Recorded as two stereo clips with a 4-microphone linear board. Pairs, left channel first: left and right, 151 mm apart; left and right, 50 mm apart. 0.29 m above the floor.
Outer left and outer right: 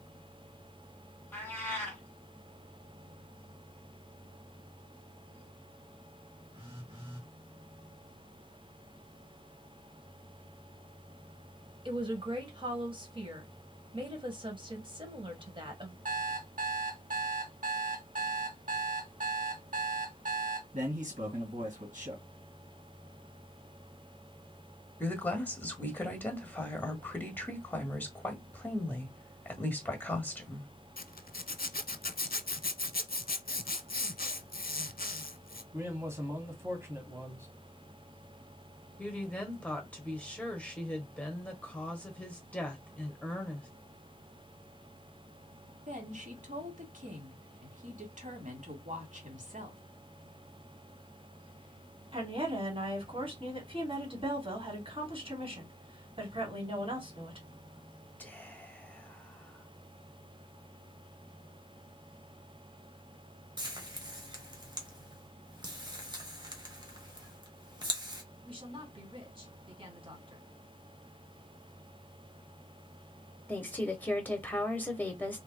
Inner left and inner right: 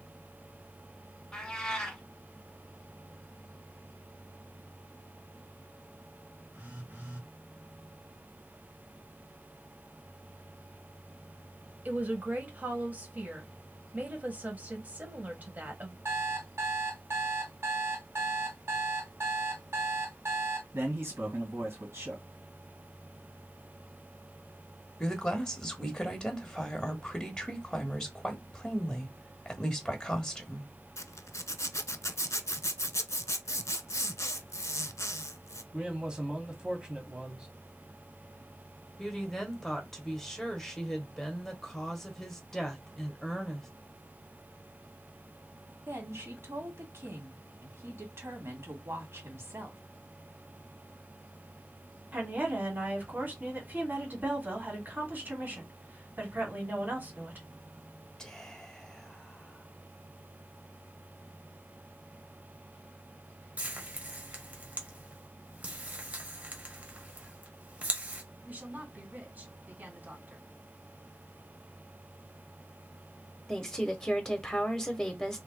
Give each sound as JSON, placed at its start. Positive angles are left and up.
{"t": 1.3, "sound": "a cat meowing", "side_deg": 15, "distance_m": 1.4}
{"t": 6.5, "sound": "a phone buzzing", "side_deg": -35, "distance_m": 1.9}
{"t": 11.8, "sound": "a woman speaking", "side_deg": -35, "distance_m": 1.5}
{"t": 16.1, "sound": "an alarm clock", "side_deg": -60, "distance_m": 0.7}
{"t": 20.7, "sound": "a man speaking", "side_deg": -55, "distance_m": 2.0}
{"t": 25.0, "sound": "a woman speaking", "side_deg": 10, "distance_m": 1.1}
{"t": 31.0, "sound": "a zipper", "side_deg": 75, "distance_m": 0.5}
{"t": 35.7, "sound": "a man speaking", "side_deg": -15, "distance_m": 1.6}
{"t": 39.0, "sound": "a woman speaking", "side_deg": 10, "distance_m": 1.3}
{"t": 45.9, "sound": "a woman speaking", "side_deg": -55, "distance_m": 1.8}
{"t": 52.1, "sound": "a woman speaking", "side_deg": -35, "distance_m": 2.5}
{"t": 58.2, "sound": "whispering", "side_deg": 10, "distance_m": 1.1}
{"t": 63.6, "sound": "frying", "side_deg": -30, "distance_m": 1.2}
{"t": 68.4, "sound": "a woman speaking", "side_deg": -35, "distance_m": 3.0}
{"t": 73.5, "sound": "a woman speaking", "side_deg": 10, "distance_m": 0.9}